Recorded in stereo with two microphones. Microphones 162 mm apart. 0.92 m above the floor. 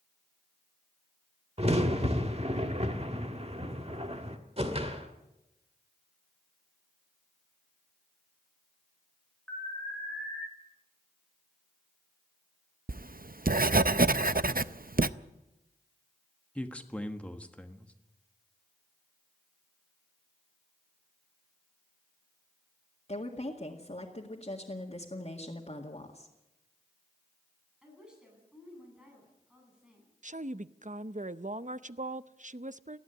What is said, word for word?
He explained those things. There were paintings selected with judgment and discrimination upon the walls. I wish there was only one dialect, all the same. Shall you be gone very long, Archibald? She whispered.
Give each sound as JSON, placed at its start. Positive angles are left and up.
{"t": 1.6, "sound": "a crack", "side_deg": -40, "distance_m": 1.7}
{"t": 4.6, "sound": "a whoosh", "side_deg": -40, "distance_m": 2.0}
{"t": 9.5, "sound": "an alarm", "side_deg": 5, "distance_m": 6.5}
{"t": 12.9, "sound": "writing", "side_deg": -65, "distance_m": 0.5}
{"t": 16.6, "sound": "a man speaking", "side_deg": 5, "distance_m": 1.5}
{"t": 23.1, "sound": "a woman speaking", "side_deg": 40, "distance_m": 1.9}
{"t": 27.8, "sound": "a woman speaking", "side_deg": -5, "distance_m": 9.5}
{"t": 30.2, "sound": "a woman speaking", "side_deg": -50, "distance_m": 0.6}